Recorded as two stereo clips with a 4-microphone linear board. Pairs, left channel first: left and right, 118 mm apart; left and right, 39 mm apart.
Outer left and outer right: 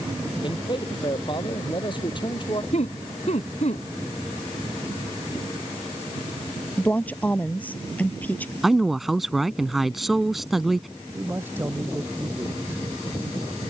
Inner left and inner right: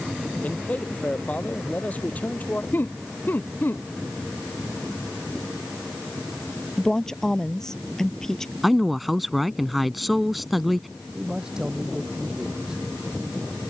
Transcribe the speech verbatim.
Then please, fair Father, let us return to our... Hmm, hmm, hmm. Blanch almonds and peach. I know a house where I can hide so snugly. You must tell me what you do.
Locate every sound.
0.4 s a man speaking: 45° left (ahead or behind)
2.7 s laughter: 70° left (ahead or behind)
6.8 s a woman speaking: 15° left (ahead or behind)
8.6 s a woman speaking: centre (ahead or behind)
11.1 s a man speaking: 15° right (ahead or behind)